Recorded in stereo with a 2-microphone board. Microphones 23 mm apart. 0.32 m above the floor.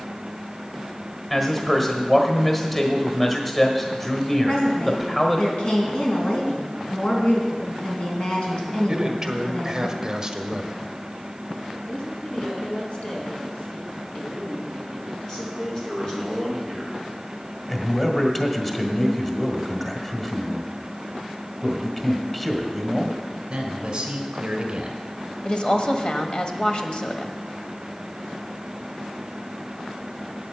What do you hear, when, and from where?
1.3 s a man speaking: 15° left (ahead or behind), 1.4 m
4.5 s a woman speaking: 50° left (ahead or behind), 3.5 m
8.9 s a man speaking: 25° right (ahead or behind), 1.3 m
11.9 s a woman speaking: 65° left (ahead or behind), 3.5 m
15.2 s a man speaking: 25° left (ahead or behind), 4.5 m
17.7 s a man speaking: 15° left (ahead or behind), 1.6 m
23.5 s a man speaking: 40° right (ahead or behind), 2.5 m
25.4 s a woman speaking: 50° left (ahead or behind), 1.3 m